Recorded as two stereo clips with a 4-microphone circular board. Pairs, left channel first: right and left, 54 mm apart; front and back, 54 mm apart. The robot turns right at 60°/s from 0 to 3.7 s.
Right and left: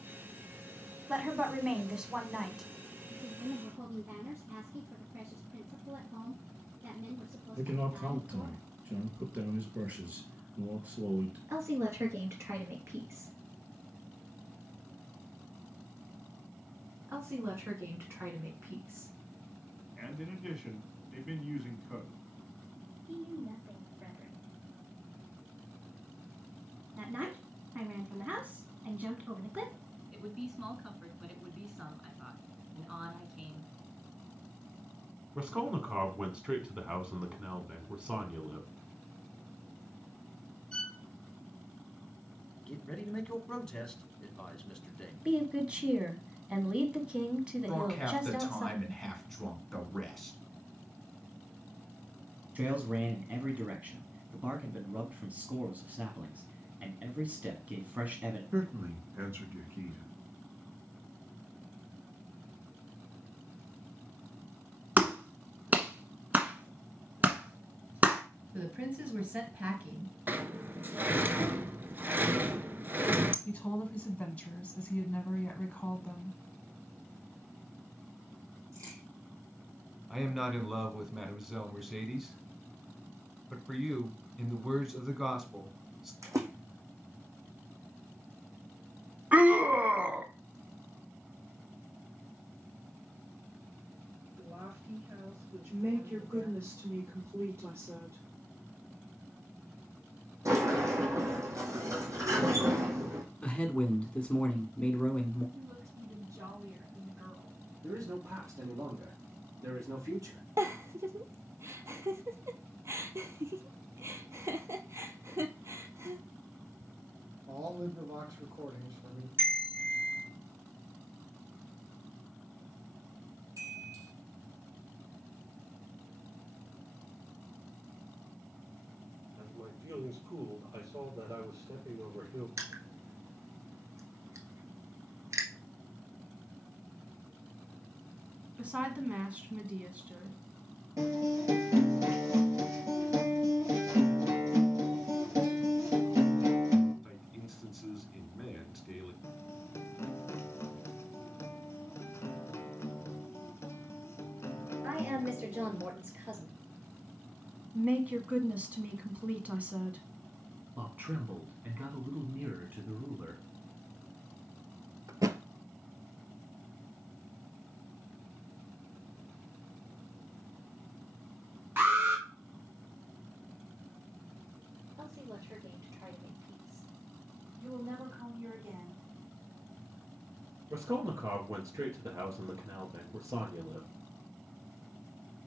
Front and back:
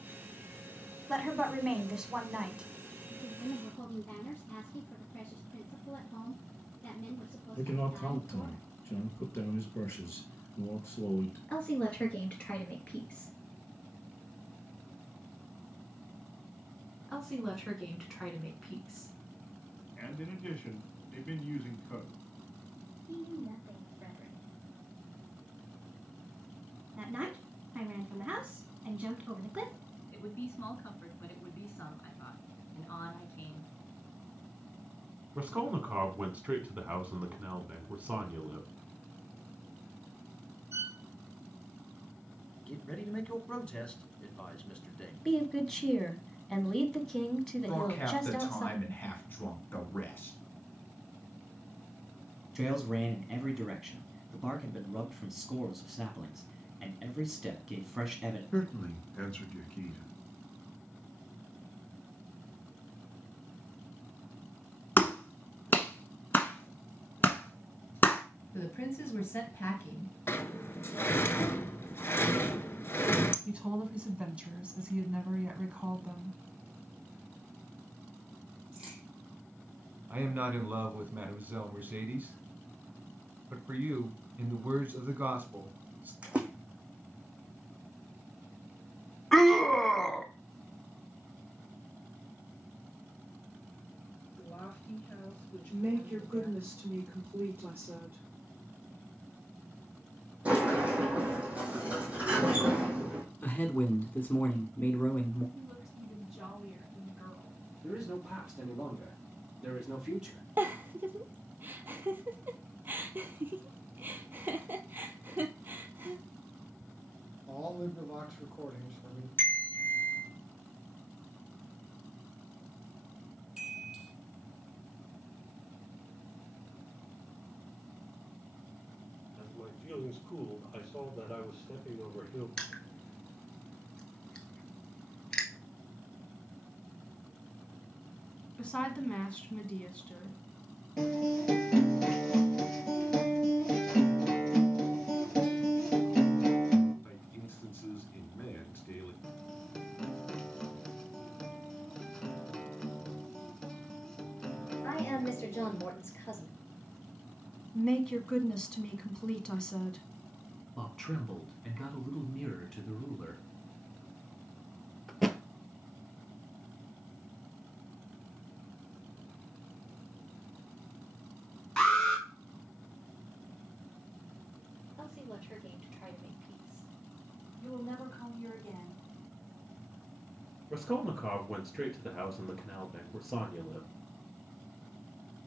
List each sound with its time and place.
1.1 s a woman speaking: 75° left, 1.1 m; by 2.7 s 170° left, 1.1 m
3.1 s a woman speaking: 20° left, 2.5 m; by 8.6 s 60° left, 2.5 m
7.6 s a man speaking: 35° left, 3 m
11.5 s a woman speaking: 65° left, 3.5 m
17.1 s a woman speaking: 90° left, 2 m
20.0 s a man speaking: 20° left, 1.4 m
23.1 s a woman speaking: 140° left, 3 m
27.0 s a woman speaking: 130° left, 1.2 m
30.1 s a woman speaking: 10° left, 2.5 m
35.4 s a man speaking: 145° left, 1.5 m
40.7 s a violin: 165° right, 0.9 m
42.7 s a man speaking: 35° right, 1.0 m
45.2 s a woman speaking: 65° left, 1.2 m
47.7 s a man speaking: 5° right, 1.9 m
52.5 s a man speaking: 100° left, 1.2 m
58.5 s a man speaking: 65° left, 1.8 m
65.0 s a clap: 40° left, 1.2 m
68.5 s a woman speaking: 35° left, 3 m
70.3 s a sliding door: 40° left, 0.6 m
73.5 s a woman speaking: 135° right, 1.1 m
78.7 s a crack: 105° left, 3.5 m
80.1 s a man speaking: 170° left, 1.4 m
86.2 s a splash: 110° left, 1.6 m
89.3 s a scream: 80° left, 1.1 m
94.4 s a woman speaking: 60° left, 4 m
95.7 s a woman speaking: 130° left, 3 m
100.5 s a sliding door: 115° left, 2.5 m
103.4 s a man speaking: 30° right, 1.4 m
105.5 s a woman speaking: 90° left, 4.5 m
107.8 s a man speaking: 105° left, 4 m
110.6 s a giggle: 125° left, 0.7 m
117.5 s a man speaking: 90° left, 4.5 m
119.4 s a bell: 50° left, 3.5 m
123.6 s a chime: 100° left, 3.5 m
129.4 s a man speaking: 75° left, 3.5 m
132.6 s crushing: 70° left, 1.4 m
138.6 s a woman speaking: 50° left, 1.4 m
141.0 s a guitar: 80° left, 3.5 m
147.0 s a man speaking: 5° left, 1.8 m
149.2 s a guitar: 75° right, 0.8 m
154.8 s a woman speaking: 40° left, 2.5 m
157.7 s a woman speaking: 65° left, 1.2 m
160.8 s a man speaking: 75° left, 1.2 m
165.1 s a thud: 85° left, 0.6 m
171.8 s an alarm: 70° left, 2 m
174.9 s a woman speaking: 100° left, 4.5 m
177.6 s a woman speaking: 45° left, 3.5 m
180.7 s a man speaking: 90° left, 3 m